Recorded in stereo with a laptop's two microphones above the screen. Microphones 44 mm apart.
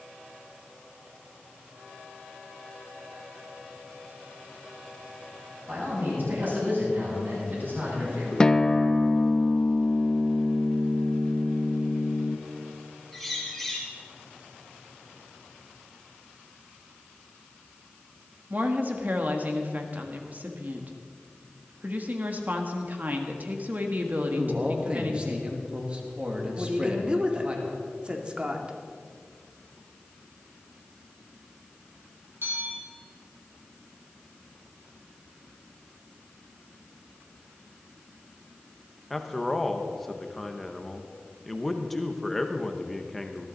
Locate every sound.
5.7 s a man speaking: 55° right (ahead or behind), 6.5 m
8.4 s a guitar: 15° left (ahead or behind), 0.7 m
13.1 s a bird: centre (ahead or behind), 4 m
18.5 s a woman speaking: 45° right (ahead or behind), 1.3 m
24.4 s a man speaking: 30° right (ahead or behind), 1.8 m
26.6 s a woman speaking: 25° right (ahead or behind), 2 m
32.4 s a bell: 75° right (ahead or behind), 7 m
39.1 s a man speaking: 5° left (ahead or behind), 0.9 m